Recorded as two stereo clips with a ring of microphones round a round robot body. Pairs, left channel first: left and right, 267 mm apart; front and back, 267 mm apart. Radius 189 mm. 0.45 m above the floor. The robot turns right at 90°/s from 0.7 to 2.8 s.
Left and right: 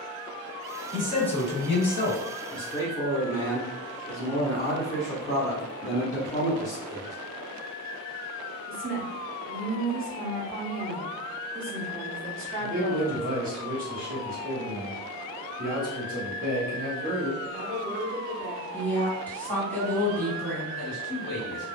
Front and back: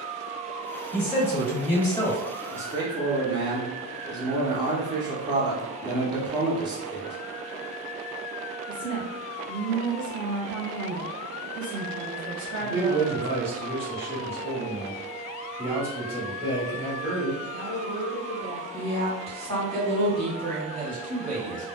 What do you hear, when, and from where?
0.9 s a man speaking: 25° right, 1.7 m; by 2.2 s 90° left, 1.7 m
2.5 s a man speaking: 115° left, 0.8 m; by 7.2 s 140° left, 0.8 m
8.7 s a woman speaking: 70° right, 1.1 m
12.6 s a man speaking: 105° right, 0.9 m
17.4 s a woman speaking: 55° right, 1.0 m
18.7 s a woman speaking: 20° left, 1.4 m
20.8 s a man speaking: 130° left, 1.7 m